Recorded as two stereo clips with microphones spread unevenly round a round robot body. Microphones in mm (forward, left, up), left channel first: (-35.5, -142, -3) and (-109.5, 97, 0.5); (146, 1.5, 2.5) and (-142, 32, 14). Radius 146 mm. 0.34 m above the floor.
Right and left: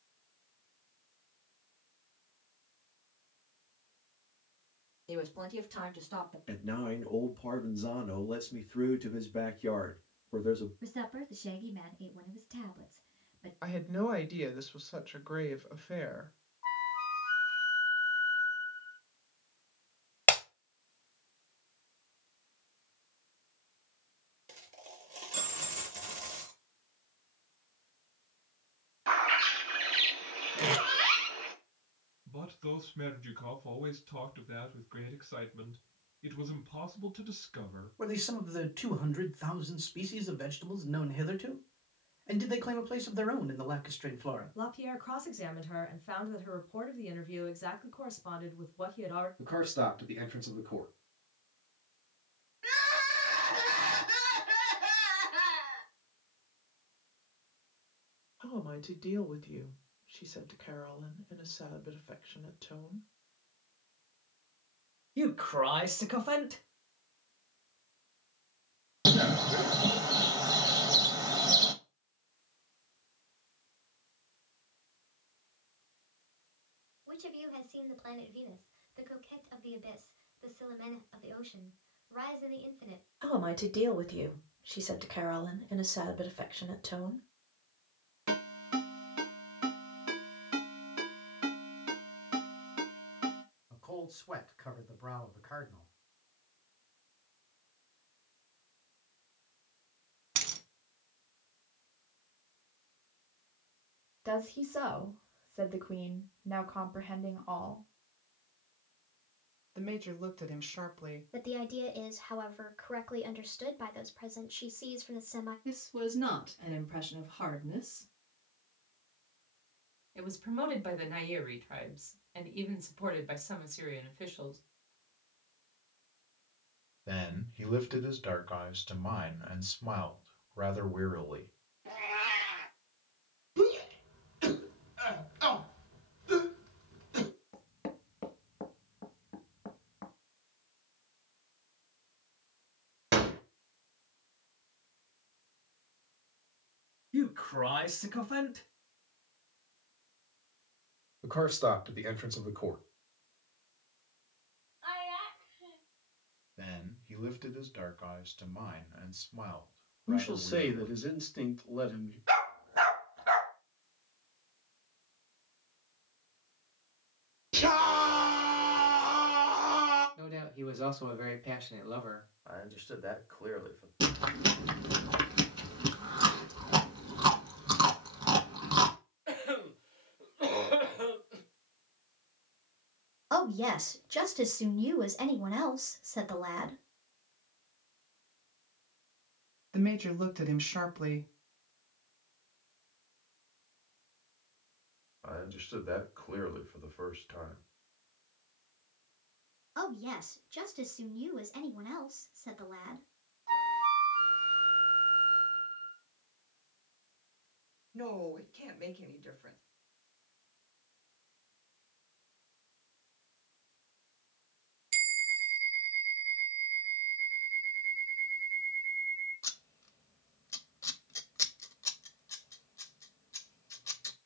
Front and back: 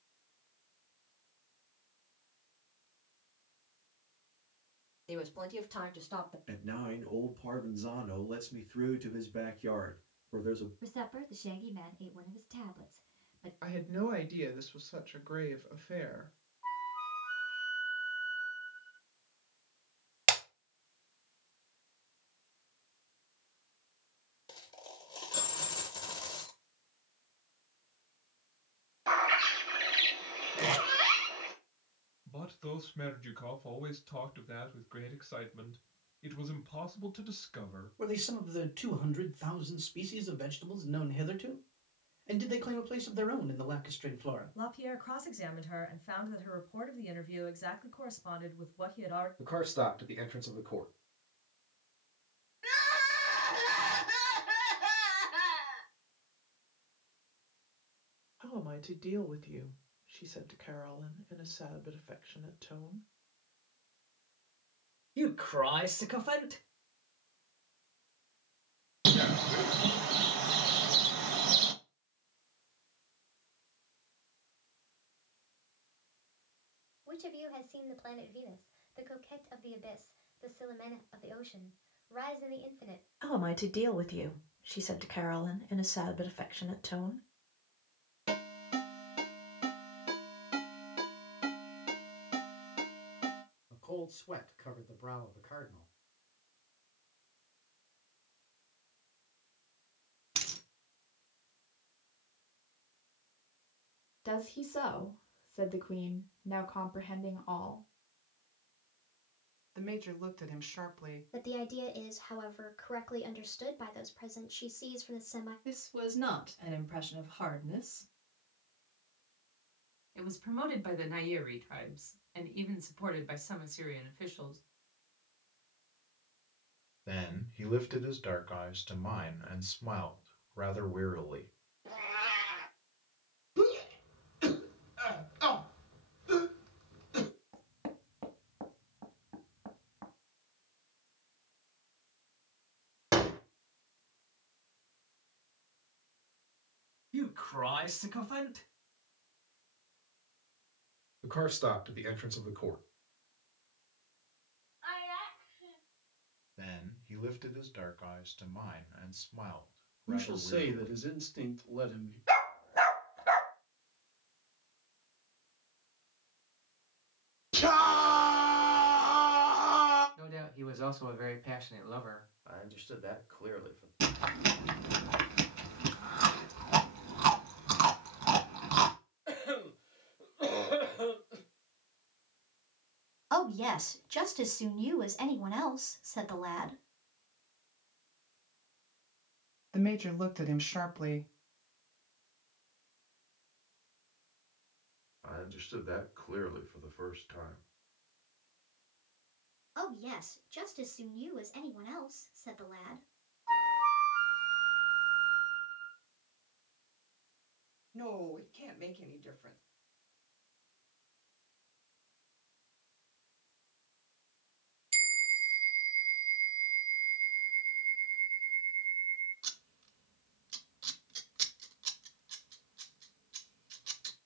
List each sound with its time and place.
5.1 s a woman speaking: 95° right, 1.1 m; by 6.4 s 100° left, 1.9 m
6.5 s a man speaking: 130° right, 1.8 m
10.8 s a woman speaking: 145° left, 2.5 m
13.6 s a woman speaking: 165° right, 0.9 m
16.6 s a flute: 90° right, 0.7 m
20.3 s breaking glass: 155° right, 1.6 m
24.5 s a dropped coin: 60° left, 0.5 m
29.1 s a bird: 100° left, 0.9 m
30.6 s tape being pulled: 145° left, 0.7 m
32.3 s a man speaking: 80° left, 2.0 m
38.0 s a man speaking: 170° left, 1.4 m
44.5 s a woman speaking: 55° right, 1.2 m
49.4 s a man speaking: 145° left, 1.8 m
52.6 s crying: 120° left, 2 m
58.4 s a woman speaking: 100° right, 1.0 m
65.2 s a man speaking: 130° left, 0.8 m
69.0 s a bird: 175° right, 0.7 m
77.1 s a woman speaking: 90° left, 1.5 m
83.2 s a woman speaking: 60° left, 1.1 m
88.3 s a ringtone: 105° left, 2.5 m
93.7 s a man speaking: 20° left, 1.1 m
100.3 s a dropped coin: 105° left, 0.6 m
104.2 s a woman speaking: 30° left, 0.9 m
109.8 s a woman speaking: 160° left, 1.2 m
111.3 s a woman speaking: 40° left, 0.9 m
115.7 s a woman speaking: 125° left, 2 m
120.2 s a woman speaking: 165° left, 1.7 m
127.1 s a man speaking: 90° left, 1.4 m
131.8 s a cat meowing: 100° left, 1.1 m
133.6 s a shout: 130° left, 3 m
137.5 s knocking: 120° right, 1.3 m
143.1 s a gunshot: 100° left, 0.7 m
147.1 s a man speaking: 140° left, 2.5 m
151.2 s a man speaking: 175° left, 1.3 m
154.8 s a child speaking: 170° left, 1.1 m
156.6 s a man speaking: 130° left, 1.1 m
160.1 s a man speaking: 155° right, 1.7 m
162.3 s a dog barking: 115° left, 1.9 m
167.5 s a scream: 95° left, 1.4 m
170.2 s a man speaking: 165° left, 1.4 m
172.4 s a man speaking: 170° left, 1.2 m
174.0 s chewing: straight behind, 0.9 m
179.3 s a cough: 100° left, 1.6 m
183.3 s a woman speaking: straight behind, 1.6 m
189.7 s a woman speaking: 95° left, 1.9 m
195.2 s a man speaking: 175° right, 1.7 m
199.8 s a woman speaking: 140° left, 1.9 m
203.5 s a flute: 145° left, 1.6 m
207.9 s a woman speaking: 110° left, 2.5 m
214.9 s a bell: 105° left, 1.3 m
219.4 s scissors: 150° right, 0.6 m